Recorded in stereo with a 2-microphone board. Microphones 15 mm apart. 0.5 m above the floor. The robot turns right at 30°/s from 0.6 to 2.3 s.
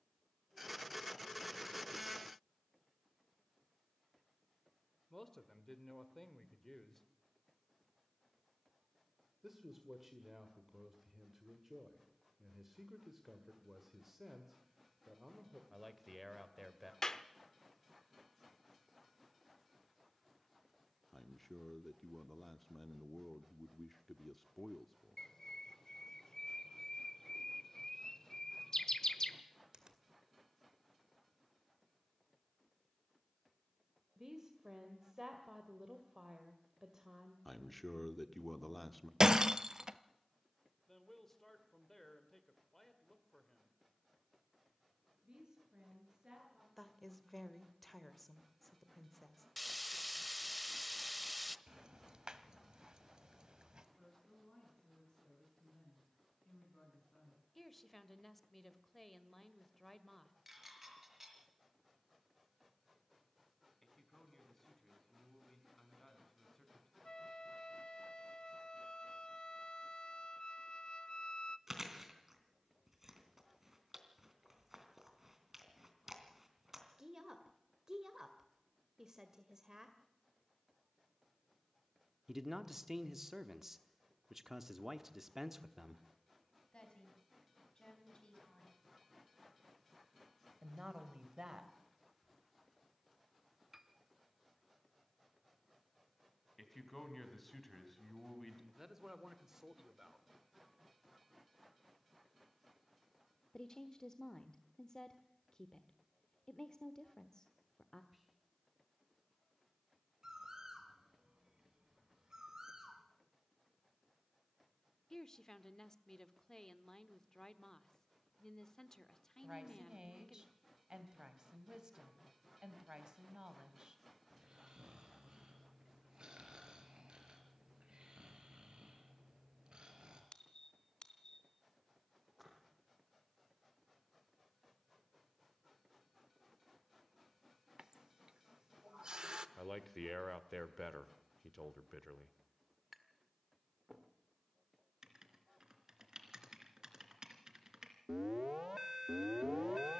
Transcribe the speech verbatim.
Most of them didn't know a thing we could use. This was what she now proposed to him to enjoy, and his secret discomfort was his sense that on the whole... I like the air out there better. I'm sure that you are the last man in the world who would wish to be a spoil sport. These friends sat by the little fire a time... I'm sure that you are the last man... Then we'll start from there and take a quiet look for him. These friends sat by... That is very tiresome, said the princess. First, the light will slowly commence in regard to fire. Here she found a nest made of clay and lined with dried moss. If you go near the suitors, you will be undone to a certain extent. Gee up, gee up, he said to his hat. He did not disdain his servants, which caused his wife to dispense with them. Thirty, German high. And not only that. If you go near the suitors, you will be... That is what I want to consult you about. But he changed his mind and said, keep it. It makes no difference, for I... Here she found a nest made of clay and lined with dried moss, and in the center a tiny thrice man... Thrice in age, and thrice in wisdom, and thrice in knowledge. I like the air out there better, he told her bitterly.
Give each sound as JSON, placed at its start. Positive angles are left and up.
{"t": 5.1, "sound": "a man speaking", "side_deg": 25, "distance_m": 1.9}
{"t": 9.4, "sound": "a man speaking", "side_deg": -15, "distance_m": 1.9}
{"t": 15.7, "sound": "a man speaking", "side_deg": -5, "distance_m": 2.0}
{"t": 17.0, "sound": "a clap", "side_deg": 50, "distance_m": 1.0}
{"t": 21.1, "sound": "a man speaking", "side_deg": 15, "distance_m": 0.7}
{"t": 25.2, "sound": "a bird", "side_deg": 50, "distance_m": 1.3}
{"t": 29.7, "sound": "a finger snap", "side_deg": -50, "distance_m": 2.0}
{"t": 34.2, "sound": "a woman speaking", "side_deg": -35, "distance_m": 2.0}
{"t": 37.5, "sound": "a man speaking", "side_deg": 10, "distance_m": 1.2}
{"t": 39.2, "sound": "breaking glass", "side_deg": -50, "distance_m": 0.8}
{"t": 40.9, "sound": "a man speaking", "side_deg": 25, "distance_m": 2.0}
{"t": 45.2, "sound": "a woman speaking", "side_deg": -50, "distance_m": 10.0}
{"t": 46.8, "sound": "a woman speaking", "side_deg": 15, "distance_m": 1.8}
{"t": 49.6, "sound": "frying", "side_deg": 0, "distance_m": 0.7}
{"t": 51.7, "sound": "ticking", "side_deg": -60, "distance_m": 1.3}
{"t": 54.0, "sound": "a woman speaking", "side_deg": 45, "distance_m": 5.0}
{"t": 57.5, "sound": "a woman speaking", "side_deg": 15, "distance_m": 1.7}
{"t": 60.5, "sound": "dishes clattering", "side_deg": -20, "distance_m": 5.5}
{"t": 63.8, "sound": "a man speaking", "side_deg": 25, "distance_m": 4.5}
{"t": 67.0, "sound": "a flute", "side_deg": 65, "distance_m": 0.9}
{"t": 71.7, "sound": "chewing", "side_deg": -25, "distance_m": 3.0}
{"t": 77.0, "sound": "a woman speaking", "side_deg": -40, "distance_m": 1.8}
{"t": 82.3, "sound": "a man speaking", "side_deg": -15, "distance_m": 1.1}
{"t": 86.7, "sound": "a woman speaking", "side_deg": 75, "distance_m": 4.5}
{"t": 90.6, "sound": "a woman speaking", "side_deg": -45, "distance_m": 2.5}
{"t": 92.2, "sound": "a zipper", "side_deg": 85, "distance_m": 7.0}
{"t": 93.7, "sound": "a piano", "side_deg": -10, "distance_m": 1.2}
{"t": 96.6, "sound": "a man speaking", "side_deg": 10, "distance_m": 3.5}
{"t": 98.7, "sound": "a man speaking", "side_deg": -25, "distance_m": 1.9}
{"t": 103.5, "sound": "a woman speaking", "side_deg": 55, "distance_m": 1.1}
{"t": 108.1, "sound": "whispering", "side_deg": -10, "distance_m": 4.0}
{"t": 110.2, "sound": "a bird", "side_deg": -40, "distance_m": 3.0}
{"t": 115.1, "sound": "a woman speaking", "side_deg": 45, "distance_m": 1.1}
{"t": 119.4, "sound": "a woman speaking", "side_deg": -55, "distance_m": 3.0}
{"t": 124.3, "sound": "snoring", "side_deg": -75, "distance_m": 4.0}
{"t": 130.3, "sound": "a squeak", "side_deg": 75, "distance_m": 1.5}
{"t": 132.3, "sound": "a splash", "side_deg": -5, "distance_m": 8.5}
{"t": 137.8, "sound": "a running tap", "side_deg": -55, "distance_m": 1.0}
{"t": 139.6, "sound": "a man speaking", "side_deg": 15, "distance_m": 1.2}
{"t": 142.9, "sound": "tapping", "side_deg": -10, "distance_m": 1.8}
{"t": 145.0, "sound": "writing", "side_deg": -40, "distance_m": 2.5}
{"t": 148.1, "sound": "an alarm", "side_deg": -25, "distance_m": 1.0}